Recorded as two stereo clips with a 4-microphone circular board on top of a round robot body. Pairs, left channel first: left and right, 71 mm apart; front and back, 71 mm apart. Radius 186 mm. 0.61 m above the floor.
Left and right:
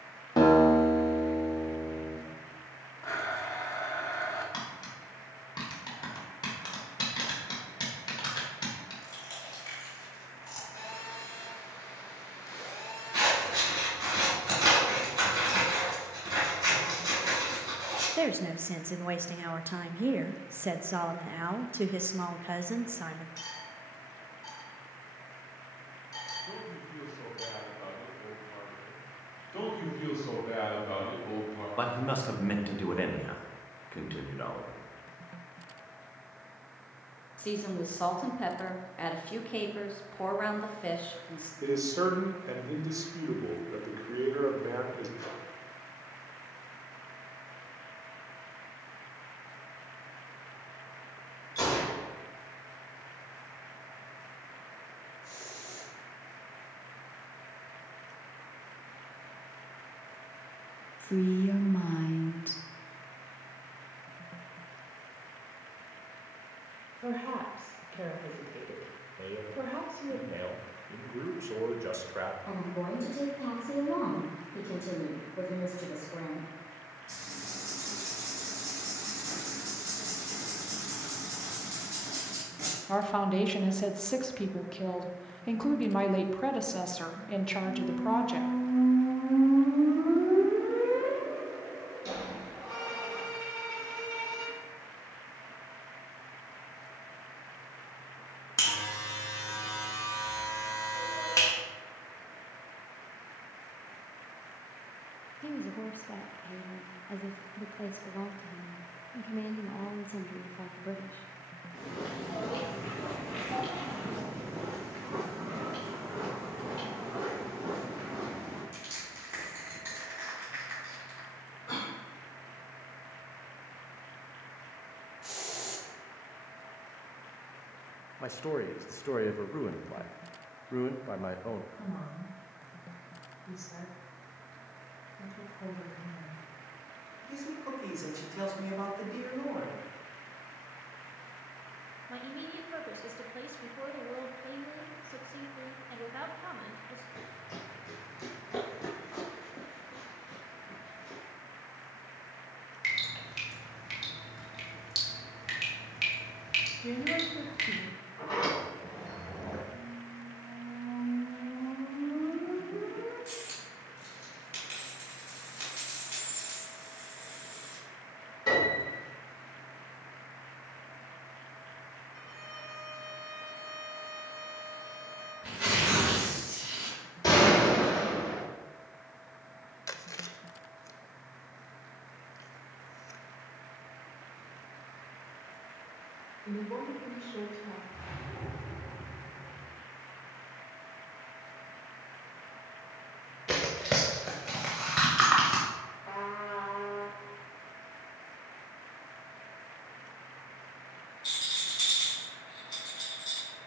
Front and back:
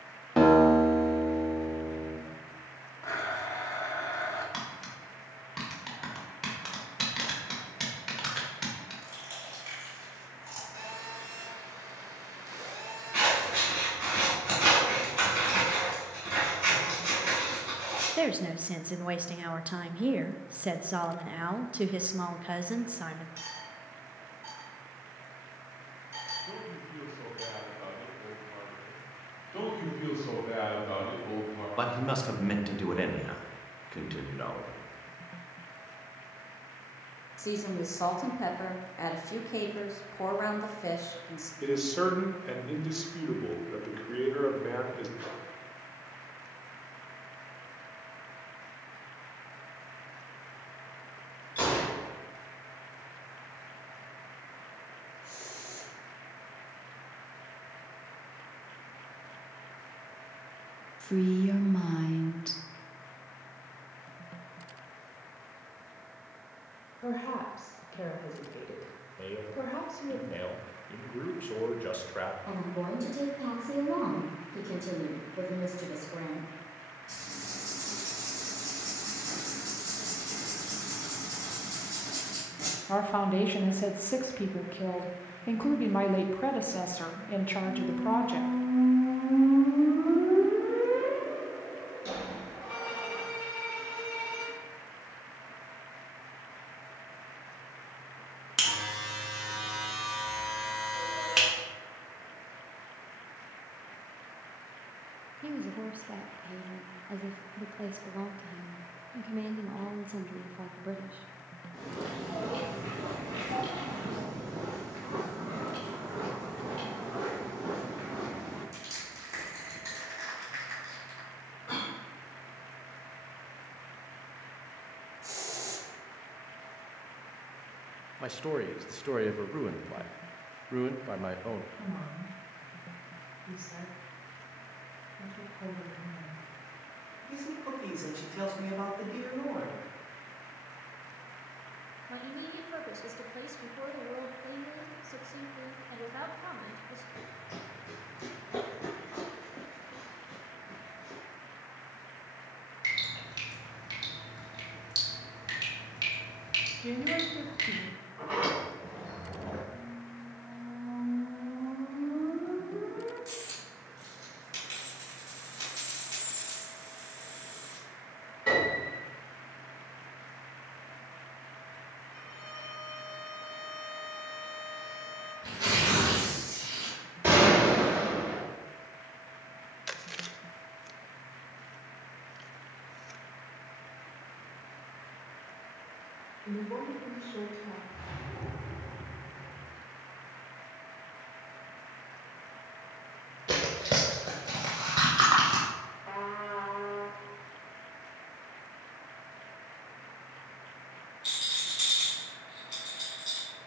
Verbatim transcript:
"There's no sense in wasting our time here," said Solomon Owl to his small cousin, Simon. "Don't you feel so bad about it, old partner?" "But he must have meant to do it anyhow," continued Oliver. "Season with salt and pepper, add a few capers, pour around the fish, and..." "It is certain and indisputable that the Creator of man is..." Free your mind. "Perhaps," Kara hesitated. "They perhaps live now, in groups or just travel." "And I'm going to take Patsy along," he continued with a mischievous grin. "Our foundation has had six people killed, including my late predecessor in charge of the project." He was a horseback hater, as if the place belonged to him, and commanding all and sundry to fight the British. My story is the story of a ruined life, ruined by my own. "Come on," he said. I took hold of her hand. "She gives me cookies and she tells me about the dear Lord." "My immediate purpose is to place before the world plainly, succinctly, and without comment a..." January fifteenth. In a wonderfully short time.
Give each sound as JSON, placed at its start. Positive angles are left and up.
{"t": 0.4, "sound": "a guitar", "azimuth_deg": 80, "distance_m": 1.4}
{"t": 3.0, "sound": "a blender", "azimuth_deg": 45, "distance_m": 1.0}
{"t": 4.5, "sound": "tapping", "azimuth_deg": 90, "distance_m": 1.3}
{"t": 9.0, "sound": "crushing", "azimuth_deg": 125, "distance_m": 1.5}
{"t": 10.7, "sound": "a phone buzzing", "azimuth_deg": 135, "distance_m": 1.2}
{"t": 13.1, "sound": "scissors", "azimuth_deg": -120, "distance_m": 3.0}
{"t": 18.2, "sound": "a woman speaking", "azimuth_deg": -120, "distance_m": 0.6}
{"t": 23.4, "sound": "cutlery clinking", "azimuth_deg": 125, "distance_m": 1.2}
{"t": 26.4, "sound": "a man speaking", "azimuth_deg": 130, "distance_m": 1.3}
{"t": 29.5, "sound": "a man speaking", "azimuth_deg": 55, "distance_m": 2.0}
{"t": 31.8, "sound": "a man speaking", "azimuth_deg": 65, "distance_m": 1.1}
{"t": 37.4, "sound": "a woman speaking", "azimuth_deg": 25, "distance_m": 0.9}
{"t": 41.6, "sound": "a man speaking", "azimuth_deg": -95, "distance_m": 1.2}
{"t": 45.2, "sound": "a microwave", "azimuth_deg": 115, "distance_m": 1.4}
{"t": 51.6, "sound": "a gunshot", "azimuth_deg": 65, "distance_m": 1.5}
{"t": 55.2, "sound": "a hiss", "azimuth_deg": 60, "distance_m": 3.0}
{"t": 61.0, "sound": "a woman speaking", "azimuth_deg": 65, "distance_m": 0.6}
{"t": 67.0, "sound": "a woman speaking", "azimuth_deg": -35, "distance_m": 0.8}
{"t": 69.2, "sound": "a man speaking", "azimuth_deg": -60, "distance_m": 0.9}
{"t": 72.5, "sound": "a woman speaking", "azimuth_deg": 135, "distance_m": 1.5}
{"t": 77.1, "sound": "writing", "azimuth_deg": -145, "distance_m": 1.8}
{"t": 82.9, "sound": "a woman speaking", "azimuth_deg": 20, "distance_m": 0.8}
{"t": 87.6, "sound": "a squeak", "azimuth_deg": -130, "distance_m": 2.5}
{"t": 92.7, "sound": "a violin", "azimuth_deg": 105, "distance_m": 2.0}
{"t": 98.6, "sound": "a buzzer", "azimuth_deg": 95, "distance_m": 1.5}
{"t": 105.4, "sound": "a woman speaking", "azimuth_deg": 130, "distance_m": 0.7}
{"t": 111.7, "sound": "footsteps", "azimuth_deg": 85, "distance_m": 1.2}
{"t": 118.7, "sound": "crushing", "azimuth_deg": -145, "distance_m": 3.0}
{"t": 121.7, "sound": "a cough", "azimuth_deg": 60, "distance_m": 3.0}
{"t": 125.2, "sound": "a hiss", "azimuth_deg": -170, "distance_m": 1.2}
{"t": 128.2, "sound": "a man speaking", "azimuth_deg": 105, "distance_m": 0.6}
{"t": 131.7, "sound": "a woman speaking", "azimuth_deg": 115, "distance_m": 1.5}
{"t": 137.2, "sound": "a man speaking", "azimuth_deg": -120, "distance_m": 2.5}
{"t": 142.1, "sound": "a woman speaking", "azimuth_deg": -145, "distance_m": 0.9}
{"t": 147.1, "sound": "running footsteps", "azimuth_deg": 50, "distance_m": 1.9}
{"t": 152.8, "sound": "dripping", "azimuth_deg": -175, "distance_m": 1.5}
{"t": 156.8, "sound": "a woman speaking", "azimuth_deg": 115, "distance_m": 1.2}
{"t": 158.2, "sound": "a sliding door", "azimuth_deg": 115, "distance_m": 2.0}
{"t": 159.7, "sound": "a squeak", "azimuth_deg": -100, "distance_m": 1.7}
{"t": 163.3, "sound": "a dropped coin", "azimuth_deg": -150, "distance_m": 2.5}
{"t": 168.5, "sound": "a piano", "azimuth_deg": 70, "distance_m": 3.0}
{"t": 172.1, "sound": "a violin", "azimuth_deg": 75, "distance_m": 0.7}
{"t": 175.4, "sound": "tearing paper", "azimuth_deg": -160, "distance_m": 1.8}
{"t": 177.2, "sound": "a gunshot", "azimuth_deg": 120, "distance_m": 1.5}
{"t": 179.9, "sound": "chewing", "azimuth_deg": 90, "distance_m": 0.5}
{"t": 186.4, "sound": "a woman speaking", "azimuth_deg": 45, "distance_m": 1.5}
{"t": 187.9, "sound": "a whoosh", "azimuth_deg": 30, "distance_m": 0.8}
{"t": 193.5, "sound": "tearing paper", "azimuth_deg": 180, "distance_m": 0.5}
{"t": 196.1, "sound": "a trumpet", "azimuth_deg": 75, "distance_m": 2.0}
{"t": 201.2, "sound": "a rattle", "azimuth_deg": 95, "distance_m": 2.5}